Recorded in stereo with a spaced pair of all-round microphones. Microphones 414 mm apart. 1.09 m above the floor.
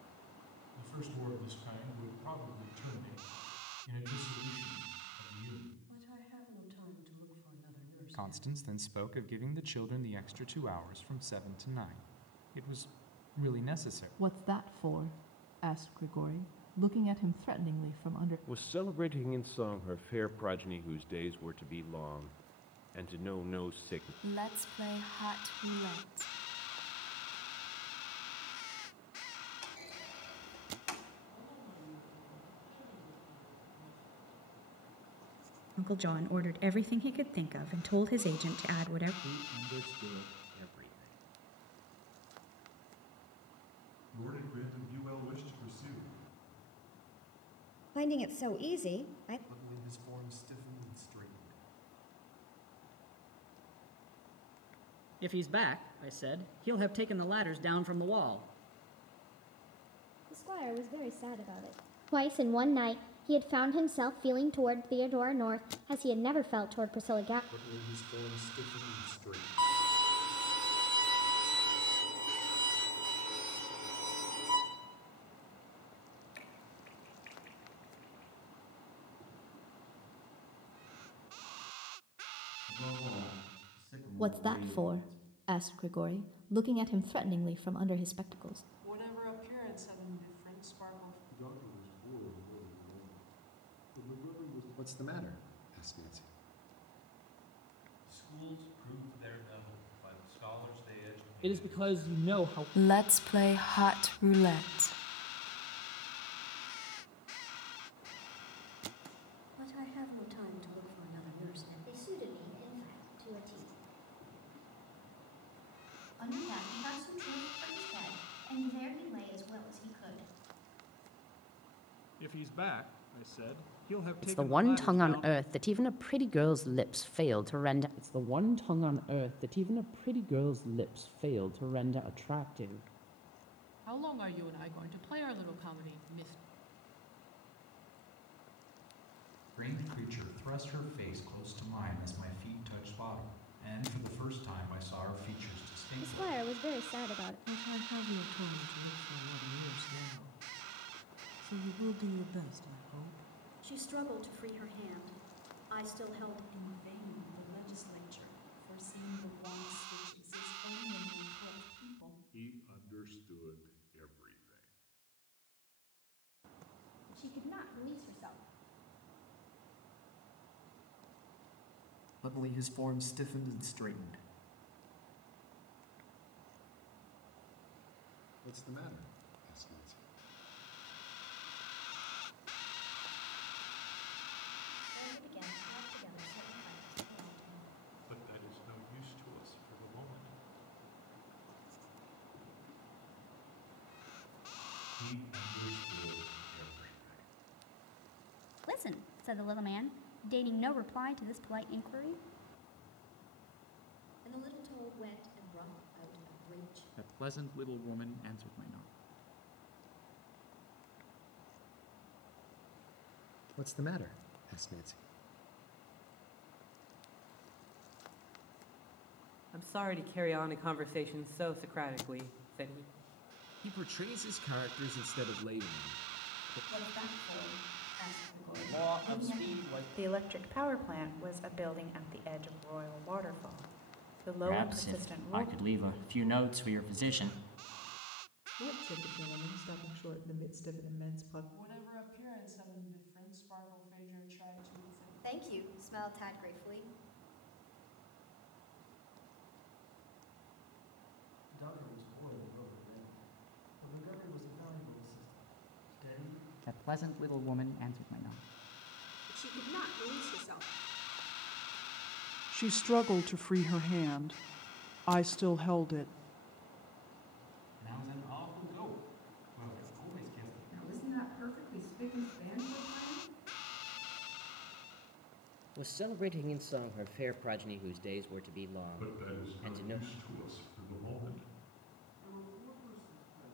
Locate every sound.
0.8 s a man speaking: 55° right (ahead or behind), 6.5 m
5.9 s a woman speaking: 70° right (ahead or behind), 5.5 m
8.1 s a man speaking: 60° right (ahead or behind), 1.0 m
14.2 s a woman speaking: 55° right (ahead or behind), 0.6 m
18.5 s a man speaking: 5° left (ahead or behind), 0.7 m
24.2 s a woman speaking: 65° right (ahead or behind), 1.0 m
29.6 s a clunk: 80° left, 2 m
31.3 s a woman speaking: 15° left (ahead or behind), 7.5 m
35.8 s a woman speaking: 25° right (ahead or behind), 1.1 m
39.2 s a man speaking: 40° right (ahead or behind), 1.2 m
44.1 s a man speaking: 35° right (ahead or behind), 7.5 m
48.0 s a woman speaking: 20° left (ahead or behind), 1.2 m
49.5 s a man speaking: 75° right (ahead or behind), 3 m
55.2 s a man speaking: 30° right (ahead or behind), 0.9 m
60.3 s a woman speaking: 10° right (ahead or behind), 1.3 m
62.1 s a woman speaking: 10° right (ahead or behind), 0.5 m
67.5 s a man speaking: 40° left (ahead or behind), 4 m
69.6 s a violin: 40° left (ahead or behind), 5.5 m
76.4 s a crack: 25° left (ahead or behind), 4.5 m
82.7 s a man speaking: 30° left (ahead or behind), 7 m
84.2 s a woman speaking: 10° right (ahead or behind), 1.0 m
88.8 s a woman speaking: 60° right (ahead or behind), 3.5 m
91.3 s a man speaking: 60° left (ahead or behind), 2.5 m
94.8 s a man speaking: 35° left (ahead or behind), 2.5 m
98.1 s a man speaking: 75° left (ahead or behind), 6 m
101.4 s a man speaking: 15° right (ahead or behind), 1.0 m
102.8 s a woman speaking: 80° left, 0.6 m
109.6 s a woman speaking: 65° right (ahead or behind), 3.5 m
111.9 s a woman speaking: 20° right (ahead or behind), 4 m
116.2 s a woman speaking: 85° left, 7.5 m
122.2 s a man speaking: 40° left (ahead or behind), 1.1 m
124.2 s a woman speaking: centre (ahead or behind), 0.6 m
128.0 s a woman speaking: 15° right (ahead or behind), 0.5 m
133.9 s a woman speaking: 65° right (ahead or behind), 1.5 m
139.6 s a man speaking: 65° left (ahead or behind), 4.5 m
146.0 s a woman speaking: centre (ahead or behind), 0.7 m
147.5 s a woman speaking: 55° right (ahead or behind), 1.3 m
153.6 s a woman speaking: 30° right (ahead or behind), 2.5 m
156.5 s a woman speaking: 80° left, 3.5 m
162.3 s a man speaking: 40° left (ahead or behind), 3 m
167.1 s a woman speaking: 75° left (ahead or behind), 2 m
172.2 s a man speaking: 65° left (ahead or behind), 1.6 m
178.4 s a man speaking: 40° left (ahead or behind), 2 m
184.9 s a woman speaking: 80° right, 4 m
188.1 s a man speaking: 50° left (ahead or behind), 3 m
195.0 s a man speaking: 70° left (ahead or behind), 4.5 m
198.7 s a woman speaking: 60° left (ahead or behind), 0.8 m
204.2 s a woman speaking: 30° left (ahead or behind), 3.5 m
207.0 s a man speaking: 35° left (ahead or behind), 0.9 m
213.6 s a man speaking: 35° left (ahead or behind), 0.8 m
219.5 s a man speaking: 5° right (ahead or behind), 1.6 m
223.6 s a man speaking: 35° right (ahead or behind), 0.9 m
226.7 s a woman speaking: 75° right (ahead or behind), 4.5 m
228.6 s a man speaking: 75° right (ahead or behind), 2.5 m
229.9 s a woman speaking: 5° right (ahead or behind), 2.5 m
234.4 s a man speaking: 55° right (ahead or behind), 1.3 m
238.6 s a woman speaking: 35° left (ahead or behind), 3 m
241.5 s a woman speaking: 65° left (ahead or behind), 7 m
245.2 s a woman speaking: 65° left (ahead or behind), 3 m
251.5 s a man speaking: 65° left (ahead or behind), 6 m
256.7 s a man speaking: 75° left (ahead or behind), 0.9 m
259.3 s a woman speaking: 40° left (ahead or behind), 3 m
262.5 s a woman speaking: centre (ahead or behind), 0.6 m
267.8 s a man speaking: 60° right (ahead or behind), 7.5 m
270.7 s a woman speaking: 35° left (ahead or behind), 7 m
275.8 s a man speaking: 20° right (ahead or behind), 1.1 m
279.0 s a man speaking: 45° left (ahead or behind), 5 m
282.2 s a woman speaking: 30° right (ahead or behind), 9.5 m